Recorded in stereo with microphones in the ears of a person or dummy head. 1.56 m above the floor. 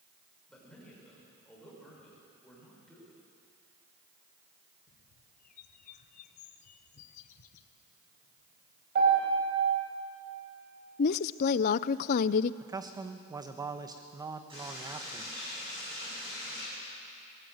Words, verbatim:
But many of them, although learned, were not good. Missus Blaylock reclined at it. The custom was abolished not long after.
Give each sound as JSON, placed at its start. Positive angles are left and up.
{"t": 0.5, "sound": "a man speaking", "side_deg": 0, "distance_m": 6.0}
{"t": 4.9, "sound": "a bird", "side_deg": 50, "distance_m": 1.2}
{"t": 8.9, "sound": "a piano", "side_deg": -55, "distance_m": 7.0}
{"t": 11.0, "sound": "a woman speaking", "side_deg": 55, "distance_m": 0.5}
{"t": 12.6, "sound": "a man speaking", "side_deg": -20, "distance_m": 1.1}
{"t": 14.5, "sound": "a running tap", "side_deg": -25, "distance_m": 7.5}